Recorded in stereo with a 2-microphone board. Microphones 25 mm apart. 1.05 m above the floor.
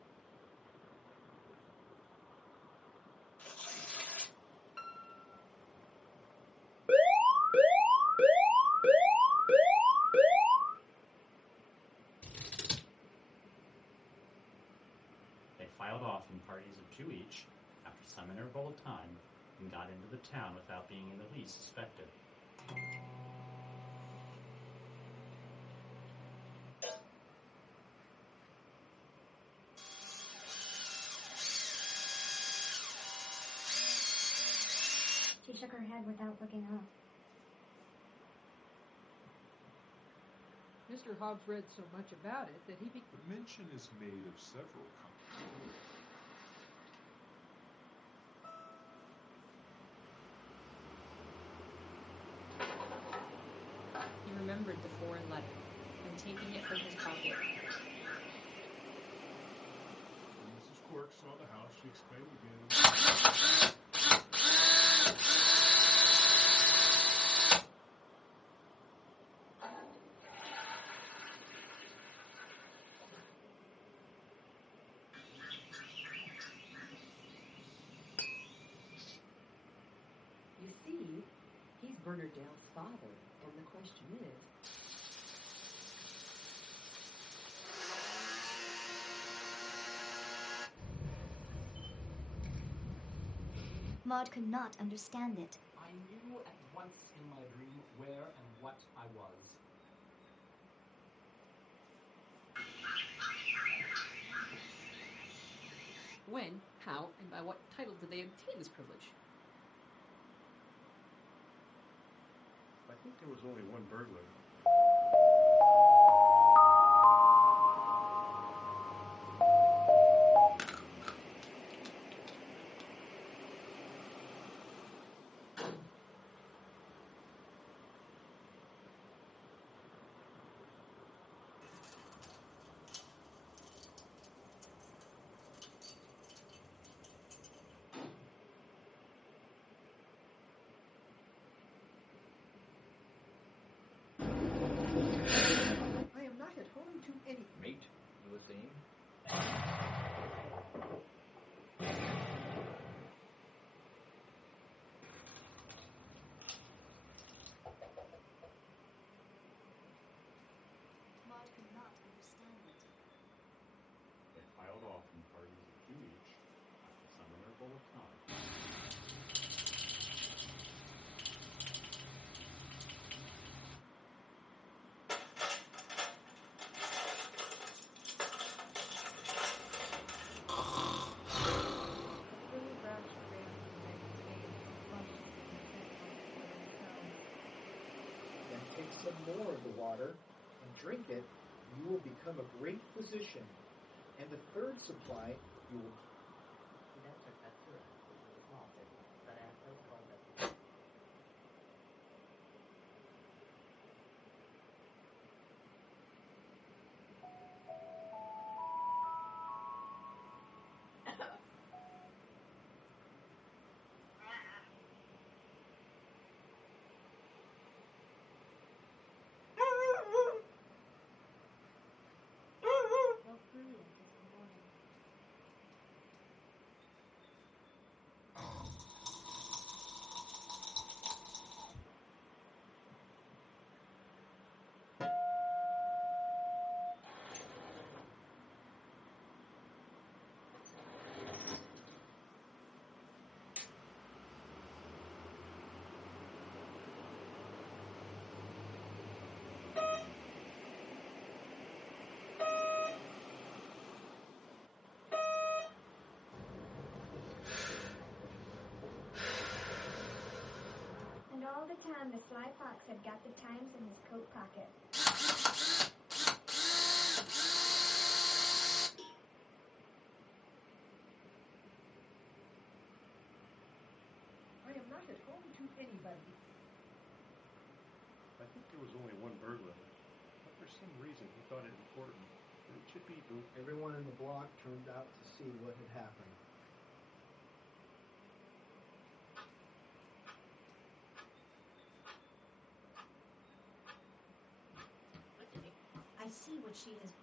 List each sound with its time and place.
3.4 s tearing paper: 70° left (ahead or behind), 1.0 m
4.8 s a piano: 5° right (ahead or behind), 0.5 m
6.9 s an alarm: 45° right (ahead or behind), 0.9 m
12.2 s scissors: 70° left (ahead or behind), 2.5 m
15.6 s a man speaking: 40° left (ahead or behind), 1.6 m
22.6 s a microwave: 25° right (ahead or behind), 0.8 m
26.8 s a cowbell: 80° left, 2 m
29.8 s a drill: 30° left (ahead or behind), 1.4 m
35.4 s a woman speaking: 75° left (ahead or behind), 1.8 m
40.9 s a woman speaking: 40° right (ahead or behind), 0.6 m
43.1 s a man speaking: 25° right (ahead or behind), 0.7 m
45.2 s a splash: 40° left (ahead or behind), 1.9 m
48.4 s a guitar: 50° left (ahead or behind), 1.5 m
52.5 s a rattle: 45° left (ahead or behind), 0.9 m
54.3 s a woman speaking: centre (ahead or behind), 0.8 m
56.4 s a bird: 35° left (ahead or behind), 0.9 m
60.4 s a man speaking: 30° left (ahead or behind), 1.6 m
62.7 s a drill: 50° left (ahead or behind), 2 m
69.6 s a toilet flushing: 60° left (ahead or behind), 1.8 m
75.1 s a bird: 25° left (ahead or behind), 1.7 m
78.2 s tapping: 65° left (ahead or behind), 0.8 m
80.6 s a woman speaking: 45° right (ahead or behind), 1.1 m
84.6 s frying: 45° left (ahead or behind), 2 m
87.6 s a blender: 10° left (ahead or behind), 0.8 m
90.8 s a camera shutter: 50° right (ahead or behind), 1.2 m
94.0 s a woman speaking: 5° right (ahead or behind), 0.5 m
95.8 s a man speaking: 80° left, 2.5 m
102.5 s a bird: 5° right (ahead or behind), 0.8 m
106.3 s a man speaking: 25° right (ahead or behind), 0.5 m
112.9 s a man speaking: 45° left (ahead or behind), 0.8 m
114.7 s an alarm: 50° left (ahead or behind), 0.7 m
120.6 s chewing: 10° right (ahead or behind), 0.7 m
125.6 s a gunshot: 35° left (ahead or behind), 1.9 m
131.6 s keys jangling: 25° left (ahead or behind), 1.1 m
137.9 s a gunshot: 30° left (ahead or behind), 1.6 m
144.2 s breathing: 60° left (ahead or behind), 2 m
146.1 s a man speaking: 35° left (ahead or behind), 1.0 m
147.6 s a man speaking: 70° left (ahead or behind), 1.1 m
149.2 s an explosion: 80° left, 2.5 m
155.0 s keys jangling: 70° right (ahead or behind), 0.7 m
157.7 s a whoosh: 50° left (ahead or behind), 1.2 m
161.2 s a woman speaking: 15° left (ahead or behind), 1.0 m
164.3 s a man speaking: 80° left, 1.3 m
168.3 s a bell: 60° left (ahead or behind), 2 m
175.1 s cutlery clinking: 30° right (ahead or behind), 1.1 m
180.5 s snoring: 20° right (ahead or behind), 0.9 m
182.3 s a woman speaking: 75° right (ahead or behind), 1.2 m
188.5 s a man speaking: 70° left (ahead or behind), 2 m
195.0 s a pop: 50° left (ahead or behind), 1.6 m
196.9 s a man speaking: 75° left (ahead or behind), 1.8 m
200.4 s a whoosh: 85° left, 2.5 m
207.2 s an alarm: 55° left (ahead or behind), 2 m
211.1 s a cough: 65° left (ahead or behind), 1.0 m
214.2 s a cat meowing: centre (ahead or behind), 1.4 m
219.6 s a dog barking: 25° left (ahead or behind), 0.9 m
223.2 s a woman speaking: 60° left (ahead or behind), 1.1 m
228.3 s a pop: 70° left (ahead or behind), 1.9 m
235.0 s a guitar: 20° right (ahead or behind), 0.9 m
237.0 s a sliding door: 75° left (ahead or behind), 2.5 m
243.6 s hammering: 75° right (ahead or behind), 1.0 m
249.8 s a doorbell: 50° left (ahead or behind), 2.5 m
256.3 s breathing: 35° left (ahead or behind), 1.4 m
261.3 s a woman speaking: 70° left (ahead or behind), 2.5 m
264.9 s a drill: 10° left (ahead or behind), 1.1 m
269.0 s a cowbell: 20° left (ahead or behind), 0.6 m
274.6 s a man speaking: 75° right (ahead or behind), 1.3 m
278.4 s a man speaking: 35° right (ahead or behind), 0.8 m
283.5 s a man speaking: 40° left (ahead or behind), 1.4 m
289.4 s ticking: 60° left (ahead or behind), 2.0 m
294.7 s running footsteps: 45° right (ahead or behind), 1.5 m
296.2 s a woman speaking: 25° right (ahead or behind), 1.3 m